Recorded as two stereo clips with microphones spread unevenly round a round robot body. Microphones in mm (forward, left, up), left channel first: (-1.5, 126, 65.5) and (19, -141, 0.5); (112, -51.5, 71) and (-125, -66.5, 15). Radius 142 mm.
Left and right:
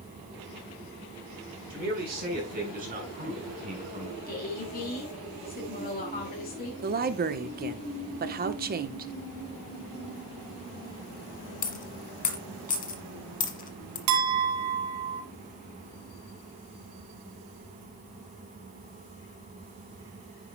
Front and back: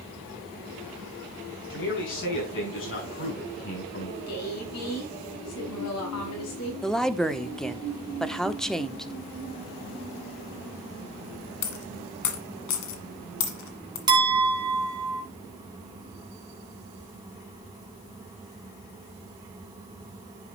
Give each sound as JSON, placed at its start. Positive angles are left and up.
{"t": 1.7, "sound": "a man speaking", "azimuth_deg": -35, "distance_m": 8.0}
{"t": 4.3, "sound": "a woman speaking", "azimuth_deg": 35, "distance_m": 5.0}
{"t": 6.8, "sound": "a woman speaking", "azimuth_deg": -95, "distance_m": 1.1}
{"t": 11.6, "sound": "a dropped coin", "azimuth_deg": 35, "distance_m": 1.4}
{"t": 14.1, "sound": "a clink", "azimuth_deg": -105, "distance_m": 2.5}